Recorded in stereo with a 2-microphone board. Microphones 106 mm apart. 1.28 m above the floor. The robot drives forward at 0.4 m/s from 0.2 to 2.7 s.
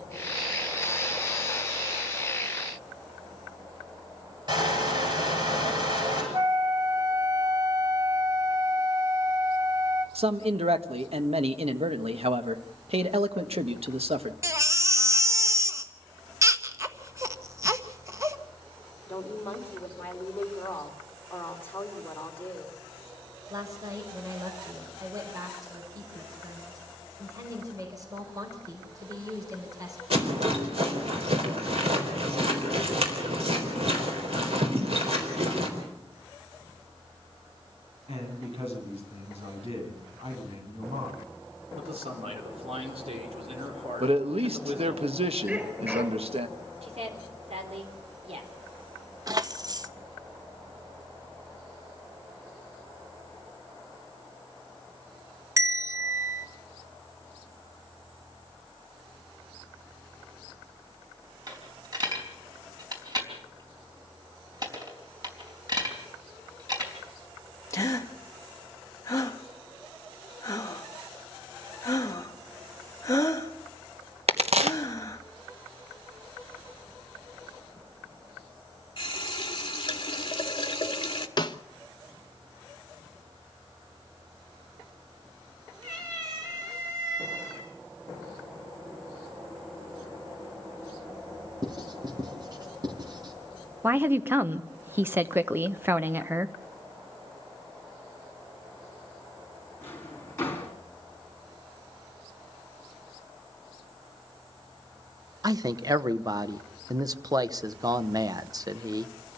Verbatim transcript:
Some indirectly, and many inadvertently, however, paid eloquent tribute to the suffered. Don't you monkey with my little girl, or I'll tell you what I'll do. Last night, when I left you, I went back to repeat the experiment, intending to make a small quantity to be used in the test. And because of these things I did, I did your mom. But the sunlight of the flying stage was in her heart. But at least the their position is understandable. She said, sadly, yes. Why have you come? He said quickly, frowning at her. I think everybody in this place has gone mad, said he.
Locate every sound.
4.5 s crushing: 45° right (ahead or behind), 9.5 m
6.3 s a flute: 35° right (ahead or behind), 1.2 m
10.2 s a man speaking: 70° right (ahead or behind), 1.3 m
14.4 s a baby crying: 30° right (ahead or behind), 1.1 m
19.1 s a woman speaking: 20° left (ahead or behind), 3.5 m
23.5 s a woman speaking: 35° right (ahead or behind), 5 m
30.1 s a rattle: 70° right (ahead or behind), 4 m
34.7 s a thud: 30° right (ahead or behind), 5 m
38.1 s a man speaking: 65° right (ahead or behind), 9.5 m
41.8 s a man speaking: 70° right (ahead or behind), 5 m
44.0 s a man speaking: 70° right (ahead or behind), 1.4 m
45.5 s a sneeze: 15° right (ahead or behind), 6 m
46.8 s a woman speaking: 80° right, 4 m
49.3 s keys jangling: 35° right (ahead or behind), 0.7 m
55.6 s a bell: 25° right (ahead or behind), 0.8 m
61.5 s a dropped coin: 40° right (ahead or behind), 4 m
67.7 s a gasp: 30° left (ahead or behind), 1.6 m
74.3 s a crack: 85° right, 1.1 m
79.0 s a running tap: 50° left (ahead or behind), 1.7 m
81.4 s a snare drum: 45° left (ahead or behind), 0.9 m
85.8 s a cat meowing: 40° right (ahead or behind), 6 m
91.6 s writing: 40° right (ahead or behind), 3.5 m
93.8 s a woman speaking: 20° right (ahead or behind), 0.8 m
99.8 s a drawer: 20° left (ahead or behind), 2.5 m
105.4 s a man speaking: 35° right (ahead or behind), 0.9 m